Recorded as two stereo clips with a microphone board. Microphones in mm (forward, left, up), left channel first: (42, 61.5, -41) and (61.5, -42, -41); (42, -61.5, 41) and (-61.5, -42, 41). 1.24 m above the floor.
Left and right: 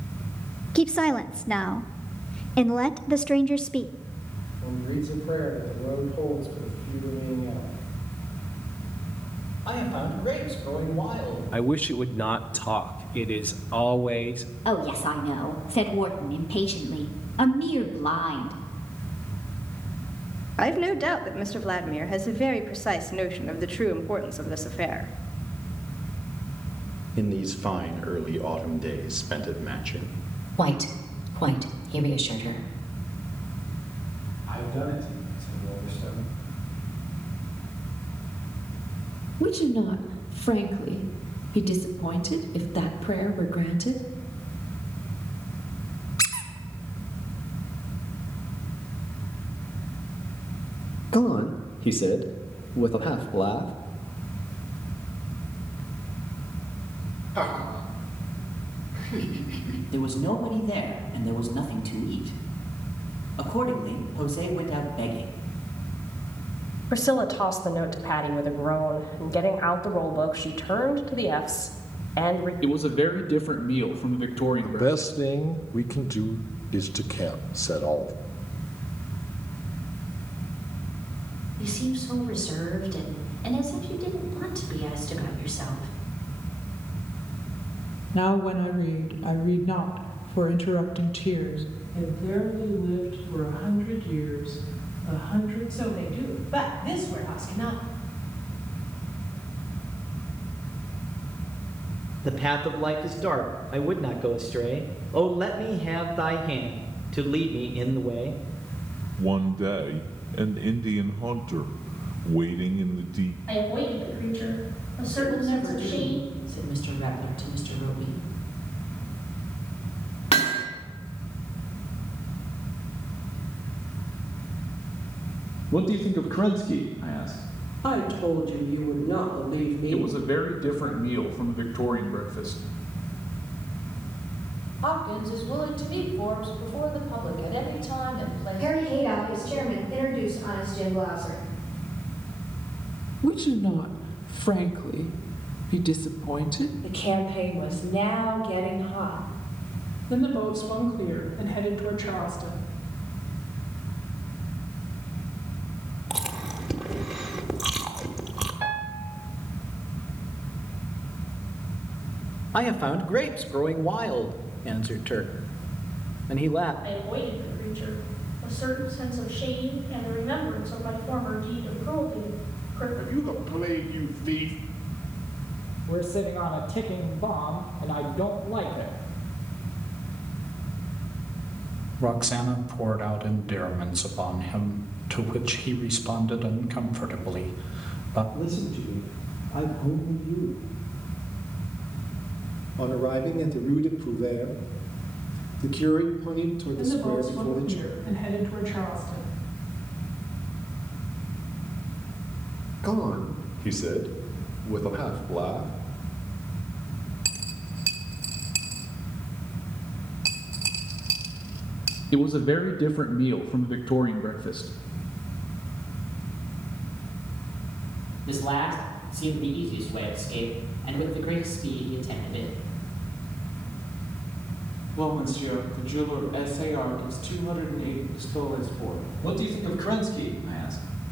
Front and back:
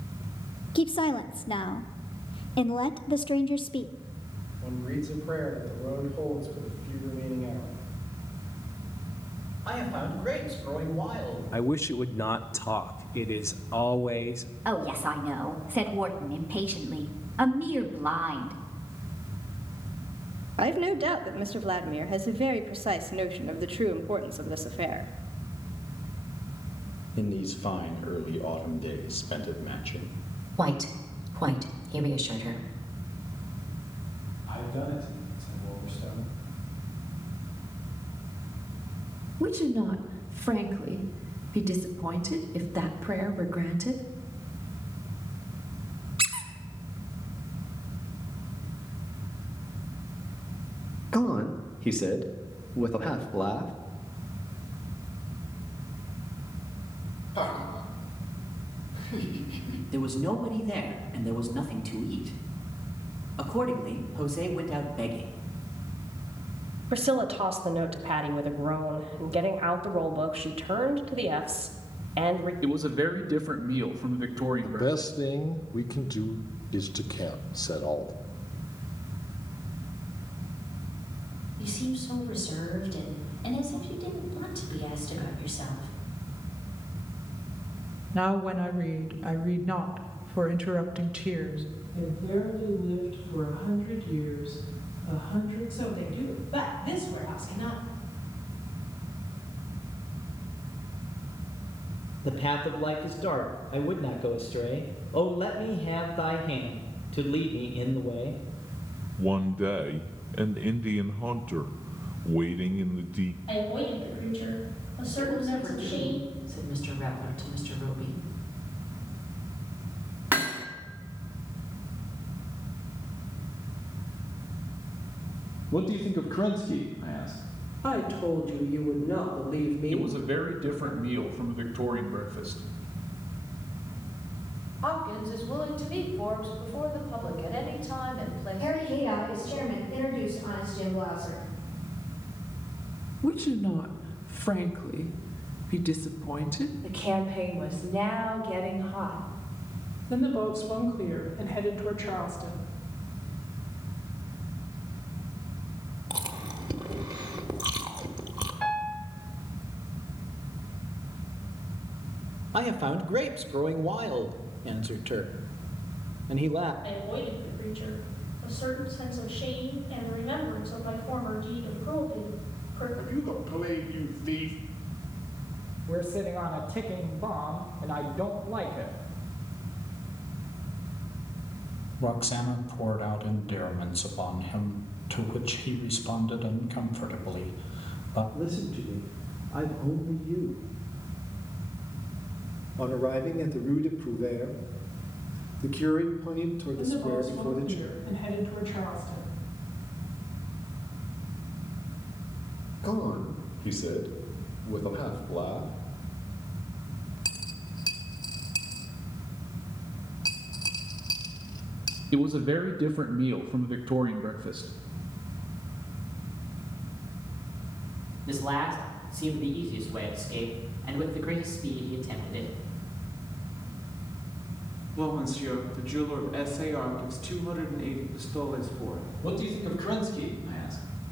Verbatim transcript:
Keep silence now, and let the stranger speak. One reads a prayer that the road holds for the few remaining hours. I have found grapes growing wild. I wish it would not talk. It is always... Oh, yes, I know, said Wharton impatiently. A mere blind. I've no doubt that Mister Vladimir has a very precise notion of the true importance of this affair. In these fine early autumn days spent at Matching. Quite, quite, he reassured her. I've done it, said Wolverstone. Would you not, frankly, be disappointed if that prayer were granted? Go on, he said, with a half laugh. There was nobody there, and there was nothing to eat. Accordingly, Jose went out begging. Priscilla tossed the note to Patty with a groan, and getting out the roll book, she turned to the F's and... Re- it was a very different meal from the Victorian... The best thing we can do is to camp, said Alden. You seem so reserved and, and as if you didn't want to be asked about yourself. Now when I read, I read not for interrupting tears. And verily lived for a hundred years, a hundred... So they do, but this warehouse cannot. The path of life is dark, I would not go astray. Oh, let me have thy hand to lead me in the way. One day, an Indian hunter, waiting in the deep... I avoided the creature, a certain sense of shame, said Mister Rattler to Mister Roby. What do you think of Kerensky? I asked. I told you you would not believe me. It was a very different meal from a Victorian breakfast. Hopkins is willing to meet Forbes before the public at any time and place. Harry Haydock is chairman. Introduce Honest Jim Blauser. Would you not, frankly, be disappointed? The campaign was now getting hot. Then the boat swung clear and headed toward Charleston. I have found grapes growing wild, answered Turk. And he laughed. I avoided the creature. A certain sense of shame and the remembrance of my former deed of cruelty. Are you the plague, you thief? We're sitting on a ticking bomb, and I don't like it. Roxana poured out endearments upon him, to which he responded uncomfortably. But listen to me, I'm only you. On arriving at the Rue de Prouvaire, the curate pointed toward the square before the church and headed toward Charleston. Go on, he said, with a half laugh. It was a very different meal from a Victorian breakfast. This last seemed the easiest way of escape, and with the greatest speed he attempted it. Well, monsieur, the jeweler of S A R gives two hundred eighty pistoles for it. What do you think of Kerensky? I asked.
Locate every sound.
0.8 s a woman speaking: 20° left, 0.5 m
4.6 s a man speaking: 75° left, 3.5 m
9.7 s a man speaking: 75° left, 4.5 m
11.5 s a man speaking: 35° left, 0.5 m
14.7 s a woman speaking: 95° left, 1.4 m
20.6 s a woman speaking: 175° right, 0.7 m
27.2 s a man speaking: 5° left, 1.1 m
30.6 s a woman speaking: 115° left, 1.8 m
34.5 s a man speaking: 25° left, 7 m
39.4 s a woman speaking: 105° left, 1.6 m
46.2 s a squeak: 150° left, 0.9 m
51.1 s a man speaking: 70° left, 1.2 m
57.4 s laughter: 20° left, 2.5 m
59.9 s a man speaking: 75° left, 2.5 m
66.9 s a woman speaking: 155° left, 1.2 m
72.6 s a man speaking: 115° left, 1.1 m
74.6 s a man speaking: 40° left, 0.8 m
81.6 s a woman speaking: 20° left, 3.5 m
88.1 s a woman speaking: 90° left, 1.3 m
91.9 s a woman speaking: 20° left, 6.5 m
95.7 s a woman speaking: 20° left, 6.5 m
102.2 s a man speaking: 5° left, 1.0 m
109.2 s a man speaking: 115° right, 0.5 m
113.5 s a woman speaking: 25° left, 6.5 m
115.2 s a woman speaking: 65° left, 5 m
120.3 s hammering: 100° left, 2 m
125.7 s a man speaking: 40° left, 1.1 m
127.8 s a woman speaking: 60° left, 3.5 m
129.9 s a man speaking: 145° left, 1.2 m
134.8 s a woman speaking: 65° left, 5 m
138.6 s a woman speaking: 25° left, 6 m
143.2 s a woman speaking: 60° left, 1.2 m
146.8 s a woman speaking: 90° left, 4.5 m
150.1 s a woman speaking: 55° left, 3.5 m
156.1 s chewing: 165° right, 1.0 m
158.6 s a piano: 70° right, 1.0 m
162.5 s a man speaking: 175° left, 0.9 m
166.8 s a woman speaking: 25° left, 7 m
173.0 s a man speaking: 45° left, 2.5 m
175.9 s a man speaking: 95° left, 1.1 m
182.0 s a man speaking: 5° left, 1.5 m
188.3 s a man speaking: 90° left, 1.9 m
192.8 s a man speaking: 60° left, 2 m
196.8 s a woman speaking: 20° left, 7.5 m
202.8 s a man speaking: 15° left, 1.9 m
207.2 s a dropped coin: 25° right, 1.0 m
212.1 s a man speaking: 135° left, 0.6 m
218.3 s a man speaking: 105° left, 3.5 m
225.0 s a woman speaking: 80° left, 3.5 m
229.2 s a man speaking: 45° left, 5.5 m